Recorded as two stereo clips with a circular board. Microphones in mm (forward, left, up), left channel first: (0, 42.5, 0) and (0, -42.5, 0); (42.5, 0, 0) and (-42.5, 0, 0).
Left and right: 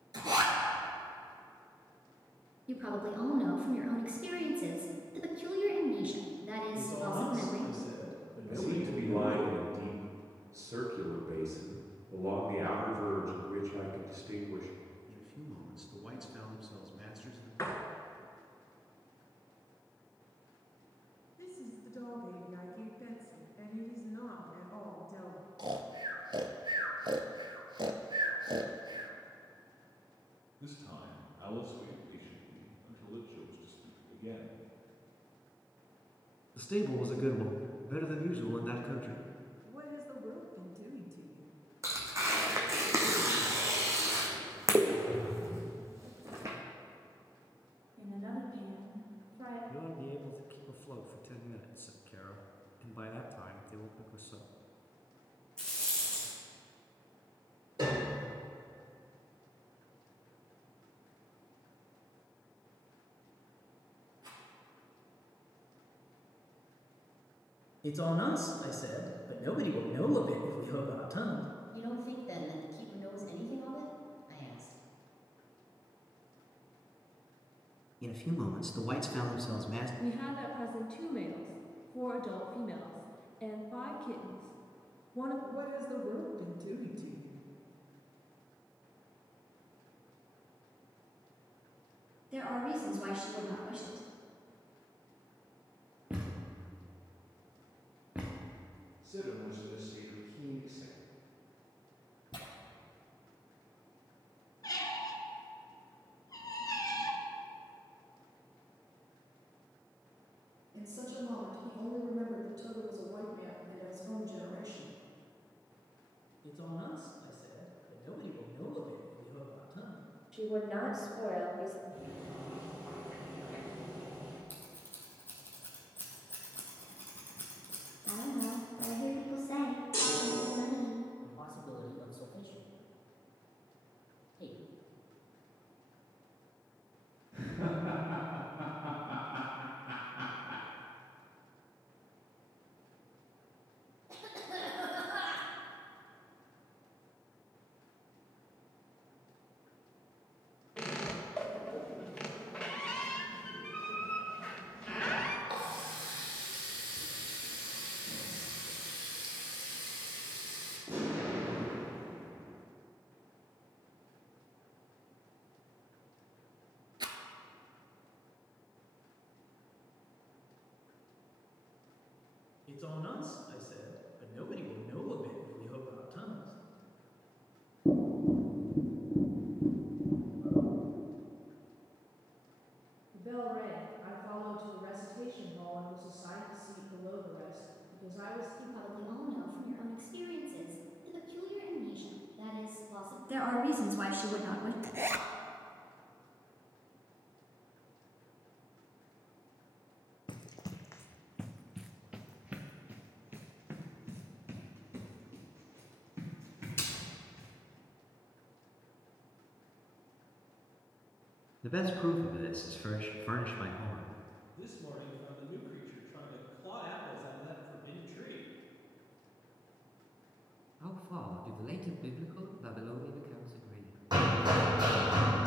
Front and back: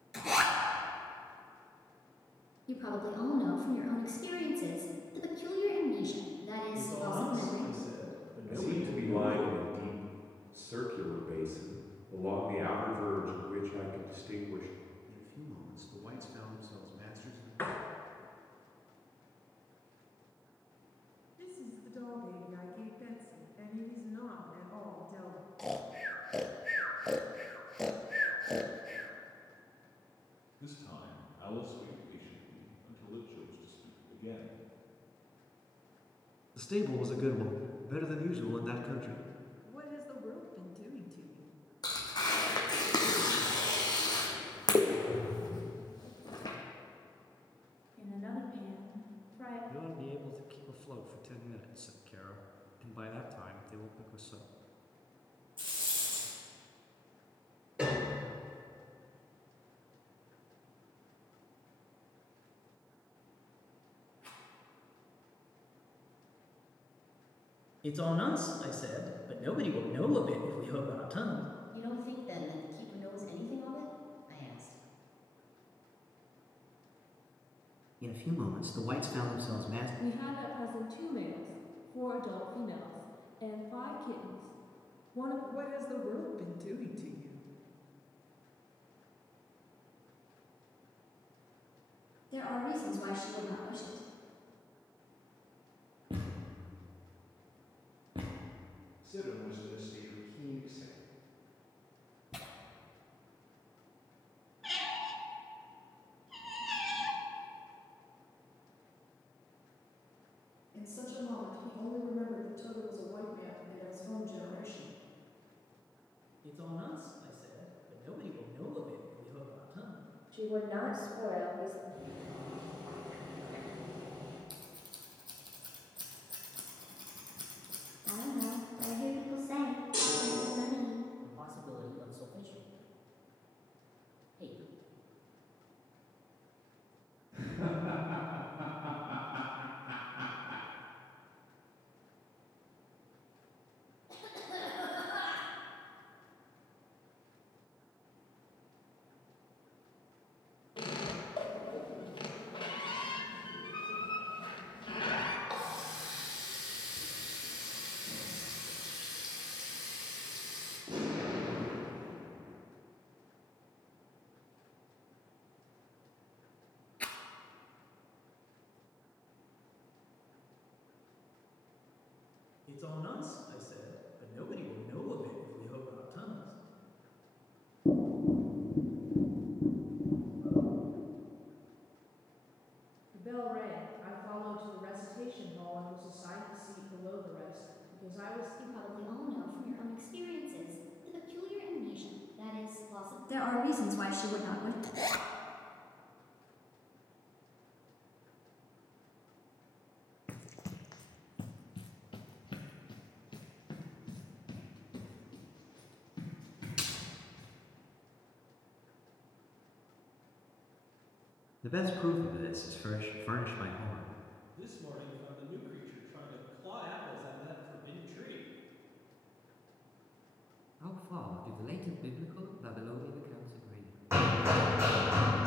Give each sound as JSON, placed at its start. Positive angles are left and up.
{"t": 0.1, "sound": "a zipper", "azimuth_deg": -95, "distance_m": 2.0}
{"t": 2.7, "sound": "a woman speaking", "azimuth_deg": -15, "distance_m": 2.5}
{"t": 6.8, "sound": "a man speaking", "azimuth_deg": 120, "distance_m": 4.5}
{"t": 8.5, "sound": "a man speaking", "azimuth_deg": -125, "distance_m": 3.0}
{"t": 15.1, "sound": "a man speaking", "azimuth_deg": -170, "distance_m": 2.0}
{"t": 17.6, "sound": "a door slam", "azimuth_deg": 55, "distance_m": 1.7}
{"t": 21.4, "sound": "a woman speaking", "azimuth_deg": 55, "distance_m": 2.0}
{"t": 25.6, "sound": "snoring", "azimuth_deg": -85, "distance_m": 0.8}
{"t": 30.6, "sound": "a man speaking", "azimuth_deg": -45, "distance_m": 3.0}
{"t": 36.6, "sound": "a man speaking", "azimuth_deg": 65, "distance_m": 1.3}
{"t": 39.6, "sound": "a woman speaking", "azimuth_deg": -80, "distance_m": 1.6}
{"t": 41.8, "sound": "tearing paper", "azimuth_deg": -35, "distance_m": 1.8}
{"t": 48.0, "sound": "a woman speaking", "azimuth_deg": -70, "distance_m": 2.5}
{"t": 49.7, "sound": "a man speaking", "azimuth_deg": 70, "distance_m": 1.1}
{"t": 55.6, "sound": "a rattle", "azimuth_deg": 170, "distance_m": 3.5}
{"t": 57.8, "sound": "a piano", "azimuth_deg": -105, "distance_m": 3.5}
{"t": 64.2, "sound": "a rattle", "azimuth_deg": -70, "distance_m": 4.0}
{"t": 67.8, "sound": "a man speaking", "azimuth_deg": 70, "distance_m": 1.6}
{"t": 71.7, "sound": "a woman speaking", "azimuth_deg": 50, "distance_m": 2.5}
{"t": 78.0, "sound": "a man speaking", "azimuth_deg": 165, "distance_m": 1.3}
{"t": 80.0, "sound": "a woman speaking", "azimuth_deg": 15, "distance_m": 2.0}
{"t": 85.4, "sound": "a woman speaking", "azimuth_deg": -90, "distance_m": 2.0}
{"t": 92.3, "sound": "a woman speaking", "azimuth_deg": -10, "distance_m": 4.0}
{"t": 96.1, "sound": "a thud", "azimuth_deg": -165, "distance_m": 2.5}
{"t": 99.0, "sound": "a man speaking", "azimuth_deg": -65, "distance_m": 2.5}
{"t": 102.3, "sound": "tearing paper", "azimuth_deg": 100, "distance_m": 2.5}
{"t": 104.6, "sound": "a squeak", "azimuth_deg": 90, "distance_m": 1.0}
{"t": 110.7, "sound": "a woman speaking", "azimuth_deg": -55, "distance_m": 4.5}
{"t": 116.4, "sound": "a man speaking", "azimuth_deg": 115, "distance_m": 4.5}
{"t": 120.3, "sound": "a woman speaking", "azimuth_deg": -175, "distance_m": 3.0}
{"t": 121.9, "sound": "boiling", "azimuth_deg": -155, "distance_m": 3.5}
{"t": 124.5, "sound": "scissors", "azimuth_deg": 155, "distance_m": 2.0}
{"t": 128.1, "sound": "a woman speaking", "azimuth_deg": 125, "distance_m": 2.0}
{"t": 129.9, "sound": "a chime", "azimuth_deg": 150, "distance_m": 3.5}
{"t": 131.2, "sound": "a man speaking", "azimuth_deg": 125, "distance_m": 3.5}
{"t": 137.3, "sound": "laughter", "azimuth_deg": -140, "distance_m": 4.0}
{"t": 144.1, "sound": "a cough", "azimuth_deg": -40, "distance_m": 4.5}
{"t": 150.8, "sound": "a squeak", "azimuth_deg": 10, "distance_m": 2.0}
{"t": 155.5, "sound": "a running tap", "azimuth_deg": -100, "distance_m": 3.0}
{"t": 160.9, "sound": "an explosion", "azimuth_deg": -155, "distance_m": 2.5}
{"t": 167.0, "sound": "a rattle", "azimuth_deg": -70, "distance_m": 0.8}
{"t": 172.7, "sound": "a man speaking", "azimuth_deg": 25, "distance_m": 1.9}
{"t": 177.8, "sound": "tapping", "azimuth_deg": 20, "distance_m": 1.6}
{"t": 183.1, "sound": "a woman speaking", "azimuth_deg": -110, "distance_m": 1.7}
{"t": 188.6, "sound": "a woman speaking", "azimuth_deg": -105, "distance_m": 3.0}
{"t": 193.3, "sound": "a woman speaking", "azimuth_deg": -35, "distance_m": 1.8}
{"t": 194.8, "sound": "a zipper", "azimuth_deg": -30, "distance_m": 0.6}
{"t": 200.3, "sound": "running footsteps", "azimuth_deg": 70, "distance_m": 0.6}
{"t": 206.8, "sound": "a splash", "azimuth_deg": 110, "distance_m": 1.4}
{"t": 211.6, "sound": "a man speaking", "azimuth_deg": 35, "distance_m": 1.3}
{"t": 214.6, "sound": "a man speaking", "azimuth_deg": 140, "distance_m": 3.5}
{"t": 220.8, "sound": "a man speaking", "azimuth_deg": -145, "distance_m": 1.3}
{"t": 224.1, "sound": "hammering", "azimuth_deg": -120, "distance_m": 2.5}